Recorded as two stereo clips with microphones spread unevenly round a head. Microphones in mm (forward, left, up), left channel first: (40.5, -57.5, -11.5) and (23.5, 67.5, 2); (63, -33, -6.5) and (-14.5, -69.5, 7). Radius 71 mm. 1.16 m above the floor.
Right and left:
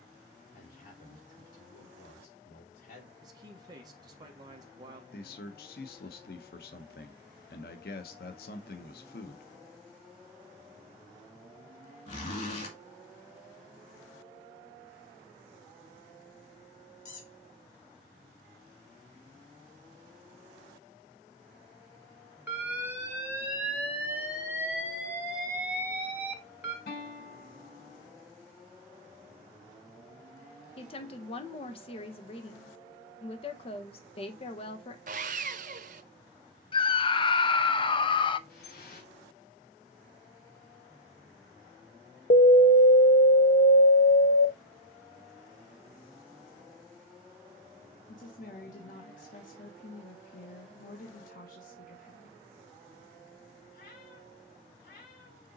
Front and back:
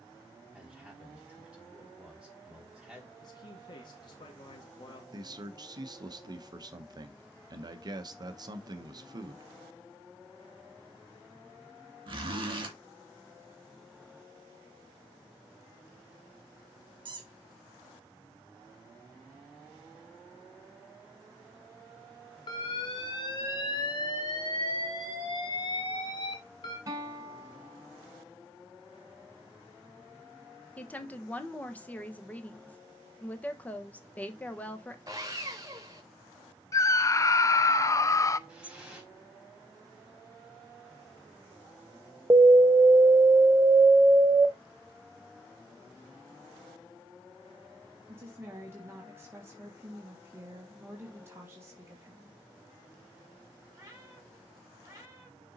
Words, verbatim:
As it happened, twenty-two it was. Well, his head. His keen face, despite lines of wild... They searched ceaselessly for something, and I guess that something was food. He attempted one more series of readings, and with their close, bade farewell for... Princess Mary did not express her opinion of Pierre, nor did Natasha speak of him.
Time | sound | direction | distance
0.5 | a man speaking | 80° right | 3 m
3.2 | a man speaking | 40° left | 1.1 m
5.1 | a man speaking | 110° right | 0.7 m
12.1 | a zipper | 130° right | 2.5 m
17.1 | a squeak | 125° right | 2 m
22.5 | an alarm | 15° left | 3 m
26.9 | a guitar | 105° right | 4 m
30.8 | a woman speaking | 45° right | 1.1 m
35.1 | sawing | 135° left | 0.6 m
36.7 | a scream | 30° right | 0.8 m
38.5 | dripping | 80° right | 3.5 m
42.3 | an alarm | 100° right | 0.5 m
48.1 | a woman speaking | 90° right | 1.5 m
53.7 | a cat meowing | 105° right | 3.5 m